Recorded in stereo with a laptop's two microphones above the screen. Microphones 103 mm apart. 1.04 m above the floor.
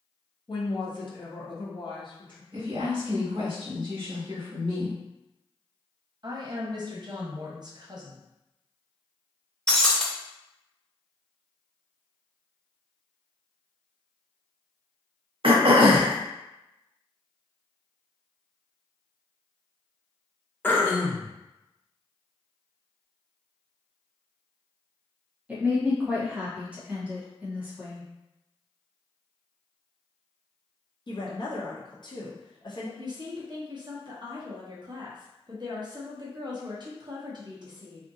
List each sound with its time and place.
0.5 s a woman speaking: 50° left (ahead or behind), 0.8 m
2.5 s a woman speaking: 60° right (ahead or behind), 1.1 m
6.2 s a woman speaking: 45° right (ahead or behind), 0.9 m
9.7 s breaking glass: 5° left (ahead or behind), 0.7 m
15.4 s throat clearing: 60° right (ahead or behind), 0.5 m
20.6 s throat clearing: 20° left (ahead or behind), 0.5 m
25.5 s a woman speaking: 15° right (ahead or behind), 0.8 m
31.1 s a woman speaking: 50° left (ahead or behind), 0.8 m
33.0 s a woman speaking: 45° right (ahead or behind), 0.8 m